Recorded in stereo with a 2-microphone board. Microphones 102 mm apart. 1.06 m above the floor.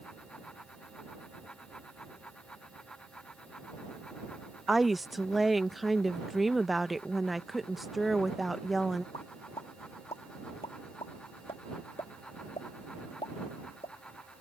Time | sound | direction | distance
4.7 | a woman speaking | centre (ahead or behind) | ?
9.1 | a pop | 70° left (ahead or behind) | ?